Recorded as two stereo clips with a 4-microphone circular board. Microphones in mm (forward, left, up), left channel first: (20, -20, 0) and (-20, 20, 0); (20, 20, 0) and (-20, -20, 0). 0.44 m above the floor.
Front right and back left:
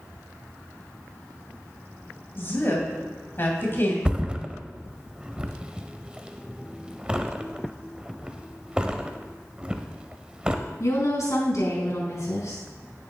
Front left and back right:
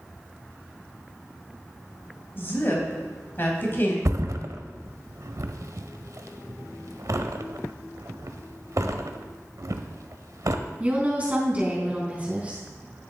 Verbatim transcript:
Zip at the king. You'll know someday, little missus.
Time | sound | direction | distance
2.4 | a woman speaking | straight ahead | 2.5 m
4.0 | a thud | 155° right | 0.7 m
10.8 | a woman speaking | 70° right | 3.5 m